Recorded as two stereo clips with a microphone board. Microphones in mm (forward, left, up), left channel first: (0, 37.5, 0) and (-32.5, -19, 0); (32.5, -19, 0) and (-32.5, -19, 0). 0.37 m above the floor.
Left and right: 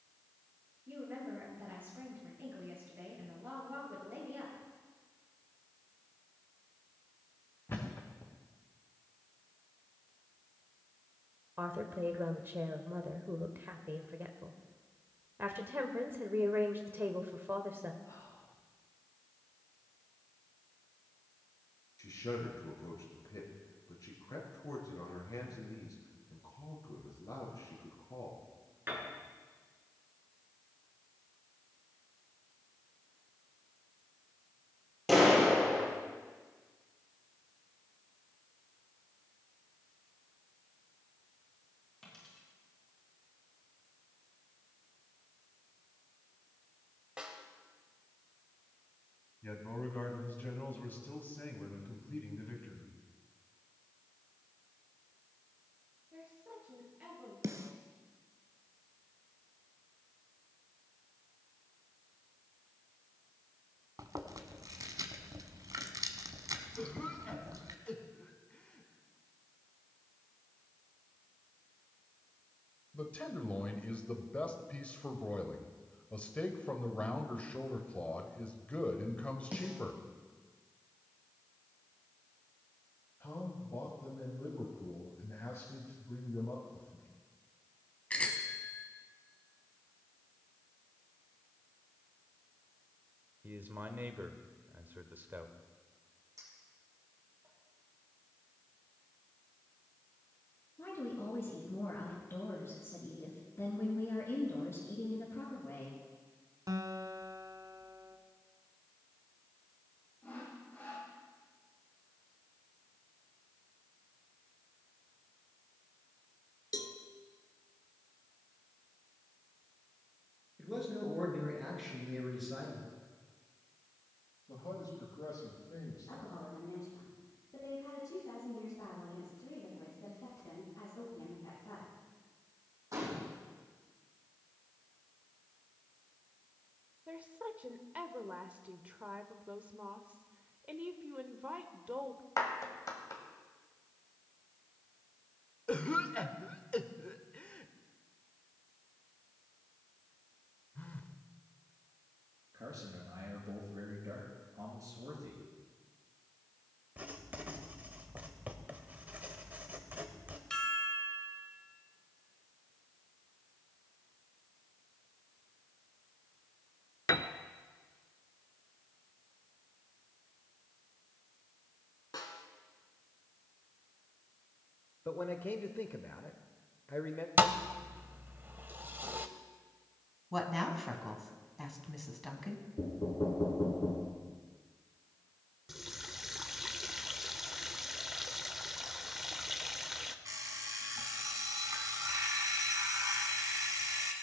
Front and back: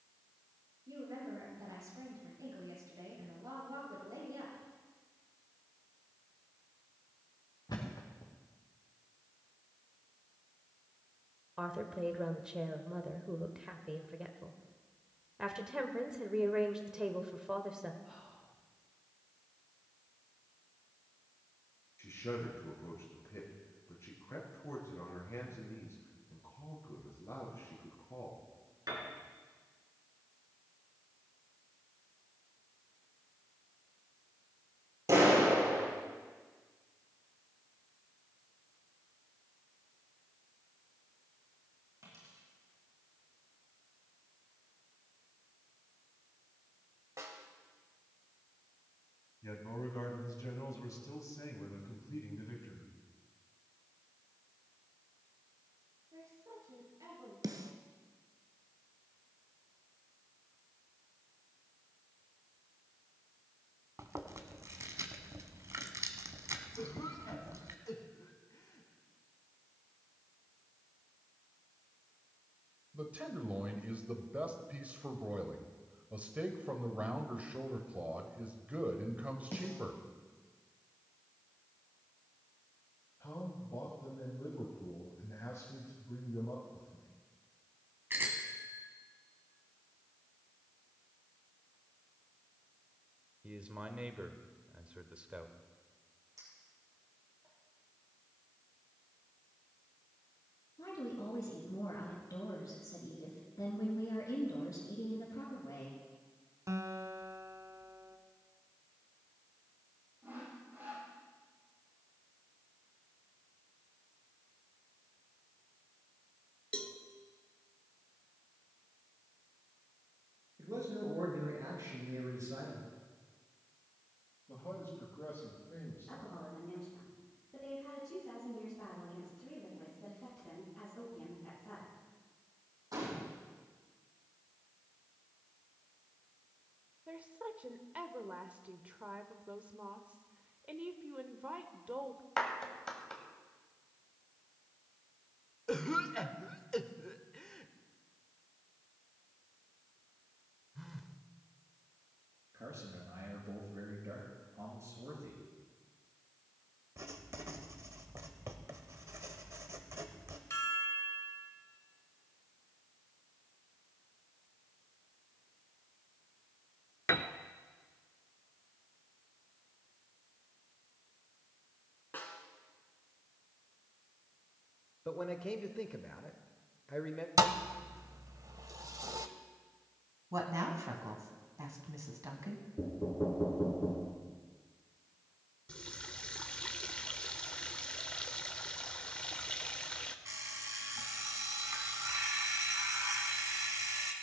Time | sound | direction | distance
0.9 | a woman speaking | 175° right | 7 m
7.7 | a thud | 5° left | 3.5 m
11.6 | a woman speaking | 110° right | 1.2 m
18.1 | whispering | 95° left | 8.5 m
22.0 | a man speaking | 45° left | 5 m
28.9 | a piano | 175° right | 3.5 m
35.1 | a clap | 150° left | 6.5 m
42.0 | a dropped coin | 145° left | 7 m
47.2 | a snare drum | 170° left | 1.5 m
49.4 | a man speaking | 5° left | 3 m
56.1 | a woman speaking | 175° left | 6.5 m
57.4 | a snare drum | 160° right | 1.3 m
64.0 | chewing | 140° right | 1.1 m
66.8 | a cough | 10° right | 2.5 m
72.9 | a man speaking | 125° left | 1.6 m
79.5 | a snare drum | 50° right | 2.5 m
83.2 | a man speaking | 30° left | 2.5 m
88.1 | a bicycle bell | 130° left | 2 m
93.4 | a man speaking | 130° right | 1.2 m
96.4 | a clink | 150° right | 6 m
100.8 | a woman speaking | 20° left | 5 m
106.7 | a guitar | 140° right | 1.1 m
110.2 | sawing | 125° left | 9 m
116.7 | a cowbell | 70° left | 1.6 m
120.6 | a man speaking | 155° left | 6.5 m
124.5 | a man speaking | 55° left | 8.5 m
126.1 | a woman speaking | 80° left | 9 m
132.9 | a gunshot | 155° right | 5 m
137.1 | a woman speaking | 150° right | 1.0 m
142.4 | a clap | 80° left | 1.9 m
145.7 | a cough | 60° left | 0.9 m
150.8 | a phone buzzing | 95° left | 0.8 m
152.5 | a man speaking | 145° right | 6 m
157.0 | writing | 175° right | 1.1 m
160.5 | a chime | 15° right | 2 m
167.1 | a piano | 40° left | 0.8 m
172.1 | a snare drum | 60° left | 1.7 m
175.1 | a man speaking | 65° left | 0.9 m
177.4 | a thud | 175° right | 0.8 m
180.3 | a woman speaking | 150° left | 2.5 m
182.8 | knocking | 65° left | 3 m
185.7 | a running tap | 45° right | 0.8 m
190.2 | an alarm clock | 145° right | 2 m